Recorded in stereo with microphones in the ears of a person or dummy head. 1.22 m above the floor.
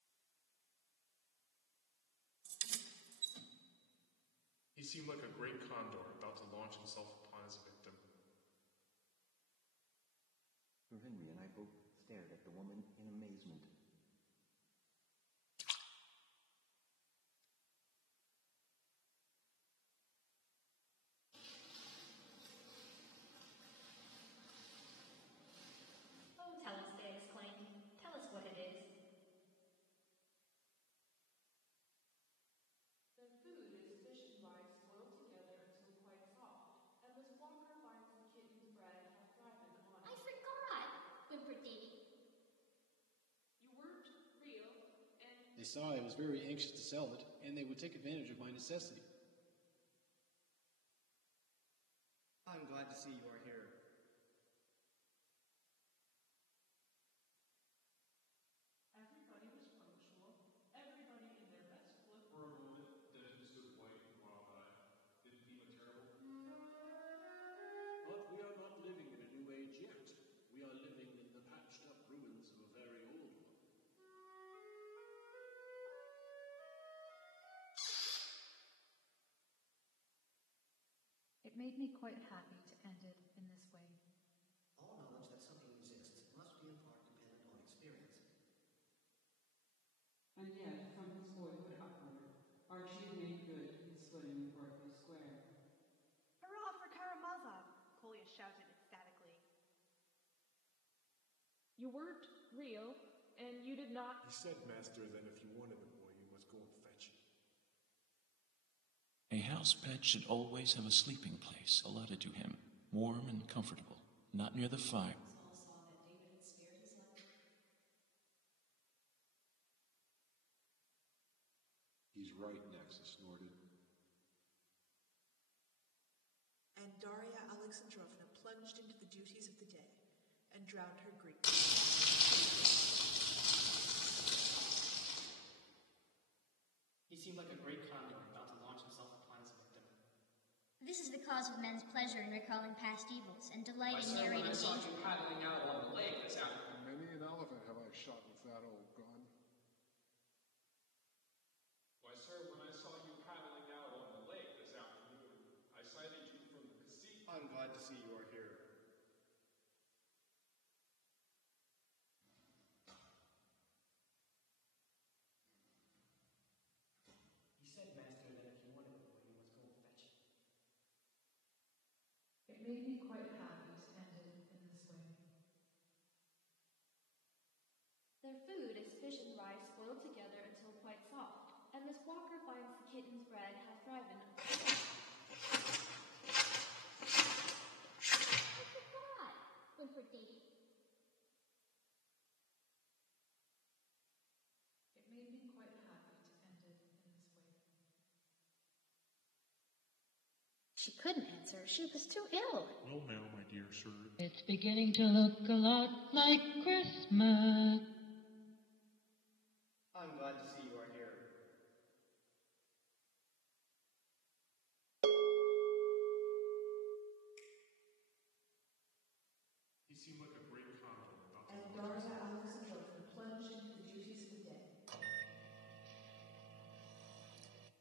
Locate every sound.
2.5 s keys jangling: 65° right (ahead or behind), 1.1 m
4.8 s a man speaking: 75° left (ahead or behind), 2 m
10.9 s a man speaking: 15° right (ahead or behind), 0.7 m
15.6 s a splash: 60° left (ahead or behind), 0.8 m
21.3 s footsteps: 30° left (ahead or behind), 2.5 m; by 26.3 s 5° right (ahead or behind), 4 m
26.4 s a woman speaking: 10° left (ahead or behind), 4 m
33.2 s a woman speaking: centre (ahead or behind), 4.5 m
40.0 s a woman speaking: 60° right (ahead or behind), 1.7 m
43.6 s a woman speaking: 70° left (ahead or behind), 3.5 m
45.6 s a man speaking: 35° right (ahead or behind), 0.8 m
52.5 s a man speaking: 75° right (ahead or behind), 1.8 m
58.9 s a woman speaking: 15° left (ahead or behind), 7 m
62.3 s a man speaking: 60° left (ahead or behind), 3 m
66.2 s a flute: 70° right (ahead or behind), 4.5 m
68.0 s a man speaking: 55° left (ahead or behind), 2.5 m
74.0 s a flute: 5° right (ahead or behind), 2.5 m
77.8 s a squeak: 75° left (ahead or behind), 2.5 m
81.4 s a woman speaking: 15° left (ahead or behind), 0.9 m
84.8 s a man speaking: 65° right (ahead or behind), 2.5 m
90.4 s a woman speaking: 35° left (ahead or behind), 2.5 m
96.4 s a woman speaking: 5° left (ahead or behind), 1.3 m
101.8 s a woman speaking: 5° right (ahead or behind), 0.6 m
104.2 s a man speaking: 70° right (ahead or behind), 1.2 m
109.3 s a man speaking: 40° right (ahead or behind), 0.5 m
115.2 s a woman speaking: 45° right (ahead or behind), 7.5 m
117.2 s a finger snap: 40° right (ahead or behind), 8 m
122.1 s a man speaking: 30° right (ahead or behind), 1.1 m
126.8 s a woman speaking: 60° right (ahead or behind), 1.2 m
131.4 s crumpling: 65° left (ahead or behind), 3.5 m
137.1 s a man speaking: 25° right (ahead or behind), 2.5 m
140.8 s a woman speaking: 55° left (ahead or behind), 1.2 m
143.9 s a man speaking: 80° left, 3.5 m
146.7 s a man speaking: 45° left (ahead or behind), 0.9 m
152.0 s a man speaking: 5° left (ahead or behind), 5 m
157.3 s a man speaking: 45° right (ahead or behind), 1.8 m
162.2 s a drawer: 5° right (ahead or behind), 7 m
167.6 s a man speaking: 85° left, 5 m
172.5 s a woman speaking: centre (ahead or behind), 4 m
178.2 s a woman speaking: 40° left (ahead or behind), 2.5 m
184.4 s scissors: 45° left (ahead or behind), 0.9 m
188.5 s a woman speaking: 15° right (ahead or behind), 1.0 m
194.9 s a woman speaking: 25° left (ahead or behind), 5 m
200.8 s a woman speaking: 10° left (ahead or behind), 0.6 m
202.8 s a man speaking: 15° left (ahead or behind), 0.7 m
204.2 s singing: 20° left (ahead or behind), 0.5 m
209.9 s a man speaking: 30° left (ahead or behind), 3.5 m
215.0 s a bell: 75° right (ahead or behind), 0.8 m
217.4 s a finger snap: 85° left, 4 m
219.9 s a man speaking: 80° left, 3 m
221.5 s a woman speaking: 5° left (ahead or behind), 4.5 m
224.9 s a microwave: 60° right (ahead or behind), 0.7 m